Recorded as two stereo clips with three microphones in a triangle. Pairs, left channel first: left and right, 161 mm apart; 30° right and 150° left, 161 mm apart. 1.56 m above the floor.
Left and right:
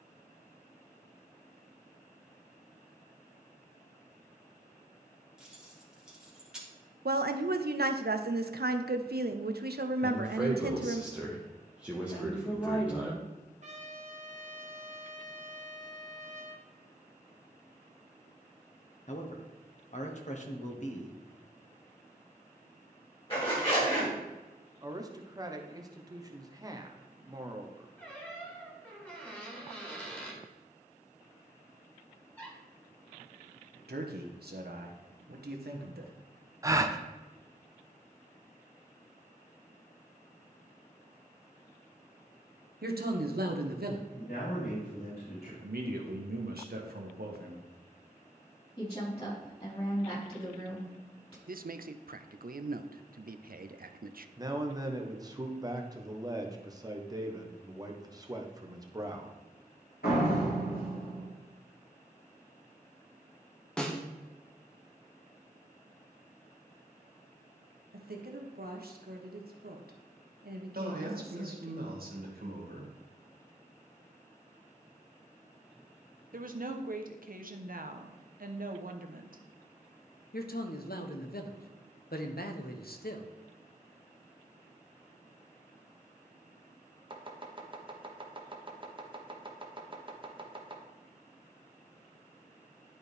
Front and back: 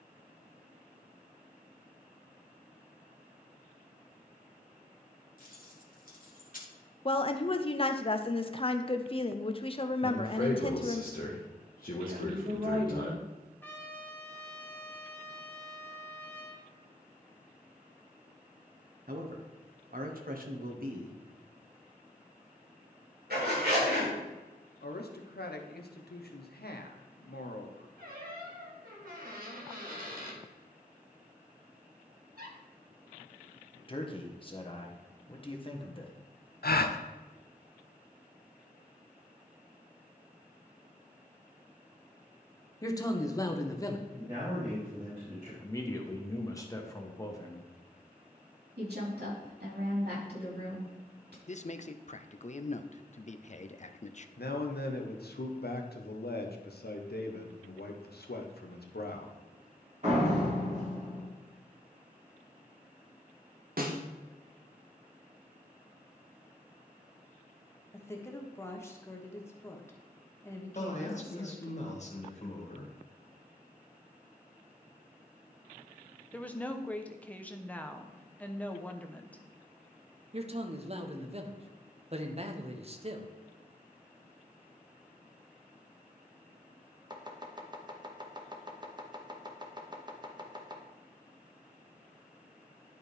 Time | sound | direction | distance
5.4 | keys jangling | 5° right | 1.8 m
7.0 | a woman speaking | 85° right | 0.7 m
10.0 | a man speaking | 10° right | 1.1 m
12.1 | a woman speaking | 145° left | 2.5 m
13.6 | a trumpet | 100° right | 1.1 m
19.1 | a man speaking | 130° left | 1.3 m
23.3 | a zipper | 145° left | 3 m
24.8 | a man speaking | 20° right | 1.0 m
28.0 | a squeak | 170° left | 2 m
33.9 | a man speaking | 85° right | 1.2 m
36.6 | a gasp | 20° right | 0.6 m
42.8 | a man speaking | 100° right | 1.0 m
44.2 | a man speaking | 95° left | 3.5 m
45.6 | a man speaking | 100° right | 1.3 m
48.8 | a woman speaking | 145° left | 3.5 m
51.5 | a man speaking | 70° right | 0.5 m
54.4 | a man speaking | 25° right | 1.0 m
60.0 | a door slam | 105° left | 2.5 m
63.8 | a snare drum | 175° left | 1.0 m
67.9 | a woman speaking | 105° right | 1.2 m
70.8 | a man speaking | 75° right | 1.9 m
76.3 | a woman speaking | 110° right | 0.8 m
80.3 | a man speaking | 105° left | 0.9 m
87.1 | chopping | 145° right | 1.0 m